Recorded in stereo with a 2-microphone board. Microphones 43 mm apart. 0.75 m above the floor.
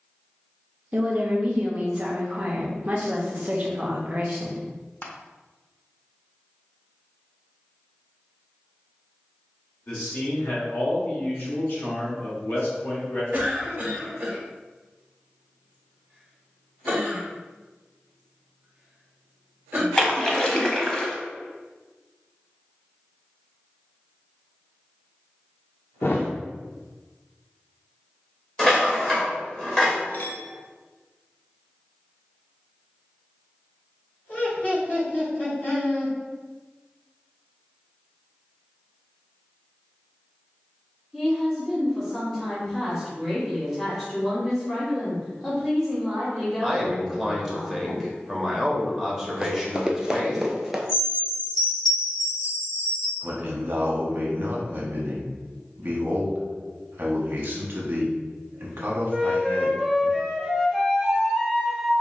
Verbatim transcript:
No other remedial means are required, much less a surgical operation. The scene had all the usual charm of West Point graduation. He has been for some time past gravely attached to one Miss Franklin, a pleasing, lively girl. I am inclined to think, from my own observation of its way. But if thou obey not my bidding, behold, I will hasten to thee, and cut off thy head.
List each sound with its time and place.
0.9 s a woman speaking: 40° right (ahead or behind), 0.8 m
5.0 s crushing: 50° left (ahead or behind), 0.7 m
9.9 s a man speaking: 50° left (ahead or behind), 1.5 m
13.3 s a cough: 40° right (ahead or behind), 1.5 m
20.0 s a splash: 20° left (ahead or behind), 0.8 m
26.0 s a thud: 65° left (ahead or behind), 0.6 m
28.6 s a rattle: 20° left (ahead or behind), 1.8 m
30.1 s a clink: 45° left (ahead or behind), 0.5 m
34.3 s laughter: 45° left (ahead or behind), 1.7 m
41.1 s a woman speaking: 5° left (ahead or behind), 1.8 m
46.6 s a man speaking: centre (ahead or behind), 1.2 m
49.4 s running footsteps: 20° right (ahead or behind), 0.8 m; by 50.8 s 5° right (ahead or behind), 0.7 m
50.9 s a chime: 20° left (ahead or behind), 1.9 m
53.2 s a man speaking: 55° right (ahead or behind), 1.0 m
59.1 s a flute: 5° left (ahead or behind), 1.1 m